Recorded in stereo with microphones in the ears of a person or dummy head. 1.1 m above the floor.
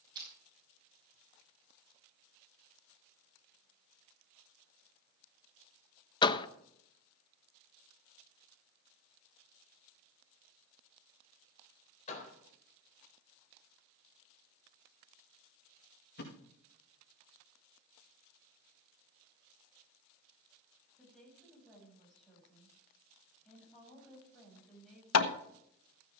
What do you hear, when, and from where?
0.1 s crushing: 25° right (ahead or behind), 7.5 m
6.2 s a door slam: 25° left (ahead or behind), 0.6 m
12.1 s a door slam: 40° left (ahead or behind), 3.5 m
16.2 s a thud: 55° left (ahead or behind), 5 m
21.0 s a woman speaking: 5° left (ahead or behind), 8 m
25.1 s hammering: 80° left, 1.3 m